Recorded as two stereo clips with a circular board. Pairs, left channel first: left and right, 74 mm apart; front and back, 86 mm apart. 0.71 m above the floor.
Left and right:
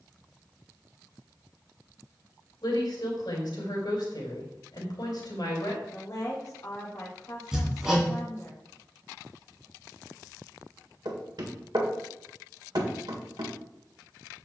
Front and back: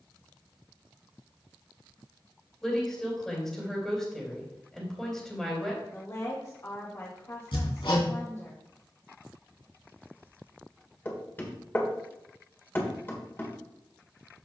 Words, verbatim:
Liddy still clings to her ghost theory and points to my wet. The legs are by preference slender.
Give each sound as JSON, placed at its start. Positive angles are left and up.
{"t": 2.6, "sound": "a woman speaking", "azimuth_deg": 85, "distance_m": 3.5}
{"t": 5.9, "sound": "a woman speaking", "azimuth_deg": 50, "distance_m": 1.6}
{"t": 7.5, "sound": "hammering", "azimuth_deg": -10, "distance_m": 3.0}
{"t": 11.1, "sound": "knocking", "azimuth_deg": -65, "distance_m": 1.6}